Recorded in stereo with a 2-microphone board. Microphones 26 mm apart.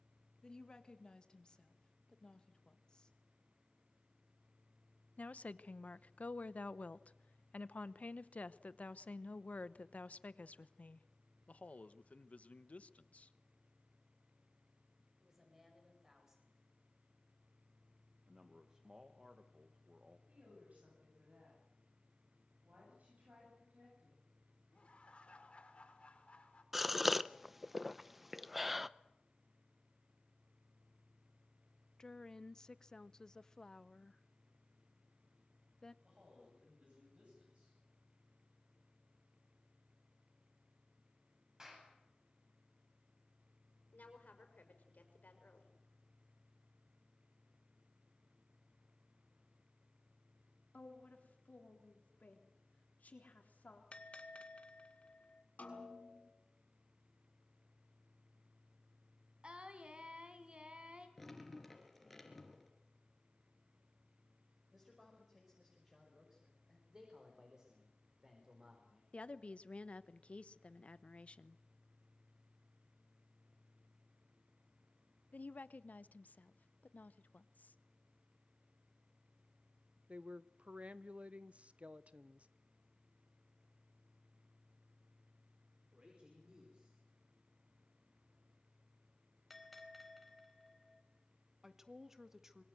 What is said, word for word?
Then he recognized himself, but not at once. Now said King Mark, Go where thou wilt, and upon pain of death that thou say no word that thou spakest with me. The hall is within visiting distance. He was a man in a thousand. A number of small articles were all... He owed her something for that. Why did she try to protect him? Stir in six ounces of flour. Then the hall is within visiting distance. Now we'll have our privilege and get to bed early. Oh, what a fool we've been. She hath thought. Oh, yeah, yeah. Mister Bobbin takes Mister John Rooksmith. They call it by this name, Ventomame. The other bees ran up and gazed at them in admiration. Then he recognized himself, but not at once. They were perambulating skeletons. Breaking news. I told her the truth.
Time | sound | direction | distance
0.4 | a woman speaking | 30° left (ahead or behind) | 2 m
5.2 | a woman speaking | 65° left (ahead or behind) | 0.9 m
11.5 | a man speaking | 60° left (ahead or behind) | 1.1 m
15.2 | a woman speaking | 15° right (ahead or behind) | 8.5 m
18.3 | a man speaking | 25° right (ahead or behind) | 1.9 m
20.3 | a woman speaking | 65° right (ahead or behind) | 9.5 m
24.7 | laughter | 45° left (ahead or behind) | 4.5 m
26.7 | a gasp | 5° right (ahead or behind) | 0.6 m
32.0 | a woman speaking | 25° left (ahead or behind) | 0.7 m
36.0 | a man speaking | 50° right (ahead or behind) | 10 m
41.6 | a clap | 25° right (ahead or behind) | 9 m
43.9 | a woman speaking | 90° left | 5 m
50.7 | a woman speaking | 85° left | 3.5 m
53.9 | a bell | 45° left (ahead or behind) | 2.0 m
55.6 | a snare drum | 70° left (ahead or behind) | 6.5 m
59.4 | singing | 40° right (ahead or behind) | 2.5 m
61.2 | dripping | 5° left (ahead or behind) | 4 m
64.7 | a man speaking | 10° right (ahead or behind) | 5.5 m
66.9 | a man speaking | 25° right (ahead or behind) | 4.5 m
69.1 | a woman speaking | 50° left (ahead or behind) | 0.9 m
75.3 | a woman speaking | 85° left | 0.8 m
80.1 | a woman speaking | 50° right (ahead or behind) | 0.8 m
85.9 | a man speaking | 40° right (ahead or behind) | 5.5 m
89.5 | a bell | centre (ahead or behind) | 4 m
91.6 | a woman speaking | 15° right (ahead or behind) | 1.7 m